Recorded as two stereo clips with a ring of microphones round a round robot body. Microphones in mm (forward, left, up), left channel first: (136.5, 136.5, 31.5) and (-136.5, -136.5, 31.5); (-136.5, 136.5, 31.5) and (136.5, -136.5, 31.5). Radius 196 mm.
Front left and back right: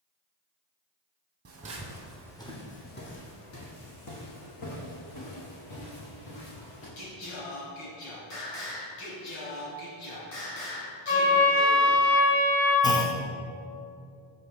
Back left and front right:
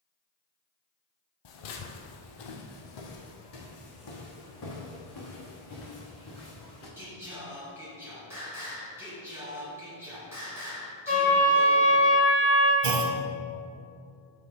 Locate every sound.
1.4 s footsteps: 160° left, 1.1 m; by 6.9 s 75° left, 3.5 m
7.0 s singing: 40° left, 2.5 m
11.1 s a trumpet: 65° left, 2 m
12.8 s a clunk: 35° right, 0.8 m